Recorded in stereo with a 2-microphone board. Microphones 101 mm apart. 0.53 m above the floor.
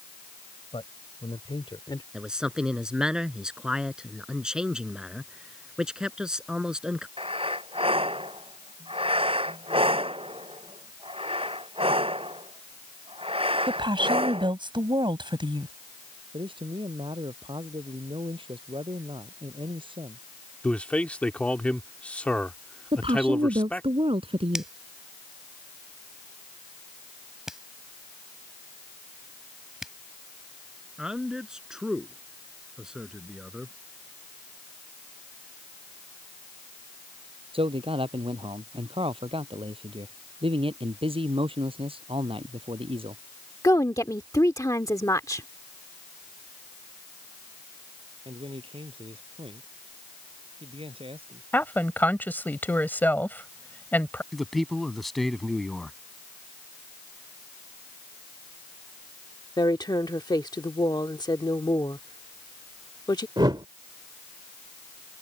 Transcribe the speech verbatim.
But when the painter entered... There was something in his manner, his quiet and unchanging manner, which kept us almost uncomfortable. The passion rebuilds the world for the youth. It is to me a matter of positively no interest whether or not, in any sense. To his face they called him Sir, the a title of respect. The passion rebuilds the world for the youth. And it's true, asserted the other. So they got up and went home, and Carl forgot the lay figure, leaving it in busy motionlessness all night before the easel. Go and get me three times as much. And when he came to this point, he began to ask him, half unconsciously to herself, and the people of the state of New York. Mary turned her face to the wall and said no more, for she...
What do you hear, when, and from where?
0.7 s a man speaking: 70° left (ahead or behind); by 2.0 s 45° left (ahead or behind)
2.1 s a man speaking: 5° right (ahead or behind)
7.2 s breathing: 65° right (ahead or behind)
13.7 s a woman speaking: 55° right (ahead or behind)
16.3 s a man speaking: 55° right (ahead or behind)
20.6 s a man speaking: 10° left (ahead or behind)
22.9 s a woman speaking: 65° right (ahead or behind)
24.5 s a finger snap: 5° right (ahead or behind)
31.0 s a man speaking: 5° right (ahead or behind)
37.5 s a man speaking: 65° right (ahead or behind)
43.6 s a woman speaking: 35° left (ahead or behind)
48.2 s a man speaking: 65° right (ahead or behind)
51.5 s a woman speaking: 20° left (ahead or behind)
54.3 s a man speaking: centre (ahead or behind)
59.6 s a woman speaking: 45° left (ahead or behind)
63.4 s a whoosh: 45° right (ahead or behind)